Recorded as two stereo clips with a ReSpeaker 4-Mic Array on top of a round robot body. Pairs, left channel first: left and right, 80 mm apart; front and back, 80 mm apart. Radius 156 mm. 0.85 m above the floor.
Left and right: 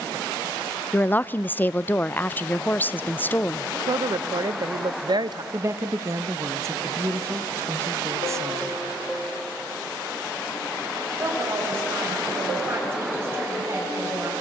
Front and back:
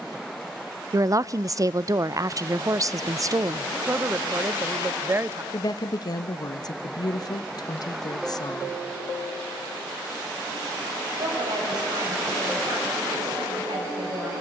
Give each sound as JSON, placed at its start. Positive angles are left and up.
{"t": 0.9, "sound": "a woman speaking", "azimuth_deg": 150, "distance_m": 0.5}
{"t": 3.8, "sound": "a woman speaking", "azimuth_deg": -120, "distance_m": 0.7}
{"t": 5.5, "sound": "a woman speaking", "azimuth_deg": -35, "distance_m": 0.9}
{"t": 11.2, "sound": "a woman speaking", "azimuth_deg": -150, "distance_m": 7.0}